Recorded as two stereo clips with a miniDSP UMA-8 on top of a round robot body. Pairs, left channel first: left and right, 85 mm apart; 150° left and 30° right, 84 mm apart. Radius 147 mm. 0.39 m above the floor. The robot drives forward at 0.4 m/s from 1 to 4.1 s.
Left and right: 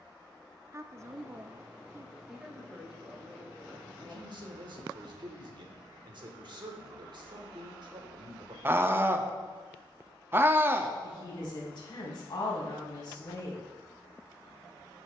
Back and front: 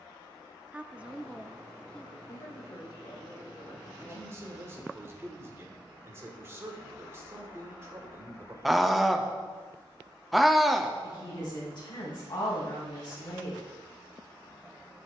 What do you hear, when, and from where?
0.7 s a woman speaking: 95° right, 0.9 m; by 2.2 s 135° right, 1.0 m
2.3 s a woman speaking: 170° right, 2.5 m
4.0 s a man speaking: 85° right, 2 m
8.7 s a scream: 120° right, 1.1 m
11.0 s a woman speaking: 120° left, 3.5 m